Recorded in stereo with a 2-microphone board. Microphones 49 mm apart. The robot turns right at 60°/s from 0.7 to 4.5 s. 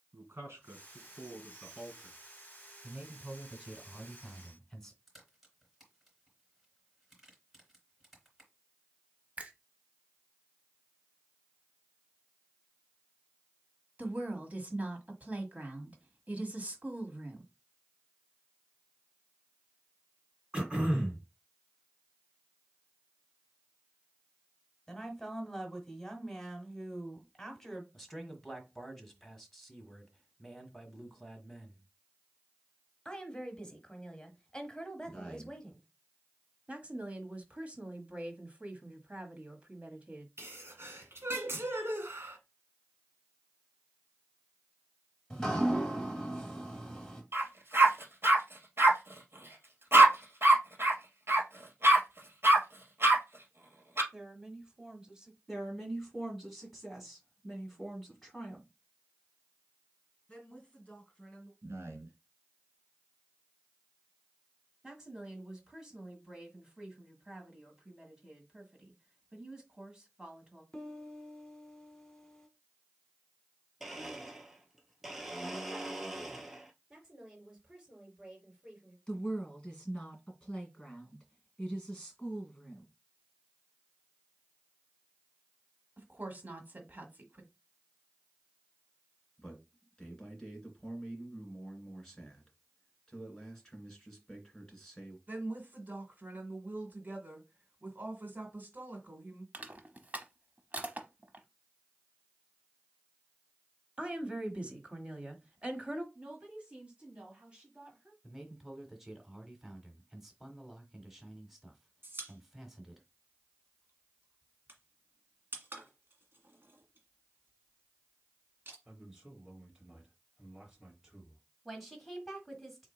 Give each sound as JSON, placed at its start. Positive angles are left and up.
{"t": 0.1, "sound": "a man speaking", "side_deg": -55, "distance_m": 2.0}
{"t": 2.8, "sound": "a man speaking", "side_deg": -20, "distance_m": 1.4}
{"t": 5.1, "sound": "a crack", "side_deg": 0, "distance_m": 3.0}
{"t": 9.4, "sound": "a finger snap", "side_deg": -30, "distance_m": 0.8}
{"t": 14.0, "sound": "a woman speaking", "side_deg": -30, "distance_m": 1.5}
{"t": 20.5, "sound": "throat clearing", "side_deg": -20, "distance_m": 2.5}
{"t": 24.9, "sound": "a woman speaking", "side_deg": 5, "distance_m": 1.3}
{"t": 27.9, "sound": "a man speaking", "side_deg": 5, "distance_m": 1.3}
{"t": 33.0, "sound": "a woman speaking", "side_deg": 20, "distance_m": 1.0}
{"t": 35.0, "sound": "a man speaking", "side_deg": 20, "distance_m": 3.0}
{"t": 36.7, "sound": "a woman speaking", "side_deg": -25, "distance_m": 1.1}
{"t": 40.4, "sound": "a sneeze", "side_deg": -60, "distance_m": 1.8}
{"t": 45.3, "sound": "dripping", "side_deg": 15, "distance_m": 1.4}
{"t": 47.3, "sound": "a dog barking", "side_deg": -55, "distance_m": 1.8}
{"t": 54.1, "sound": "a woman speaking", "side_deg": -15, "distance_m": 1.1}
{"t": 55.5, "sound": "a woman speaking", "side_deg": 0, "distance_m": 1.6}
{"t": 60.3, "sound": "a woman speaking", "side_deg": 25, "distance_m": 2.5}
{"t": 61.6, "sound": "a man speaking", "side_deg": -65, "distance_m": 2.0}
{"t": 64.8, "sound": "a woman speaking", "side_deg": -15, "distance_m": 1.9}
{"t": 70.7, "sound": "a piano", "side_deg": 20, "distance_m": 1.0}
{"t": 73.8, "sound": "a blender", "side_deg": 0, "distance_m": 1.1}
{"t": 76.9, "sound": "a woman speaking", "side_deg": -15, "distance_m": 3.0}
{"t": 79.1, "sound": "a woman speaking", "side_deg": 20, "distance_m": 2.5}
{"t": 86.0, "sound": "a woman speaking", "side_deg": -35, "distance_m": 1.2}
{"t": 89.4, "sound": "a man speaking", "side_deg": 10, "distance_m": 2.5}
{"t": 95.3, "sound": "a woman speaking", "side_deg": -40, "distance_m": 1.5}
{"t": 99.5, "sound": "crushing", "side_deg": -35, "distance_m": 0.8}
{"t": 104.0, "sound": "a woman speaking", "side_deg": -25, "distance_m": 1.1}
{"t": 106.2, "sound": "a woman speaking", "side_deg": -20, "distance_m": 1.6}
{"t": 108.2, "sound": "a man speaking", "side_deg": -5, "distance_m": 1.1}
{"t": 112.0, "sound": "a pop", "side_deg": -45, "distance_m": 1.6}
{"t": 118.8, "sound": "a man speaking", "side_deg": -10, "distance_m": 3.0}
{"t": 121.7, "sound": "a woman speaking", "side_deg": 0, "distance_m": 1.3}